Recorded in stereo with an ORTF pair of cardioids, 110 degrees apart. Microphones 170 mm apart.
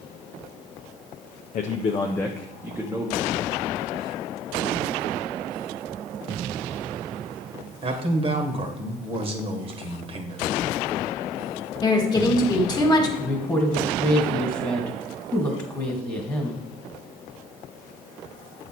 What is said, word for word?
Had he been on deck, he could know better. Captain Baumgarten was an old king painter. There is getting to be too much. The reporter looked gravely at Fred, who looked gravely at him.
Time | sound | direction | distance
1.5 | a man speaking | 50° left | 0.7 m
7.8 | a man speaking | 35° right | 1.4 m
11.8 | a woman speaking | 25° left | 1.7 m
13.2 | a woman speaking | 15° left | 1.8 m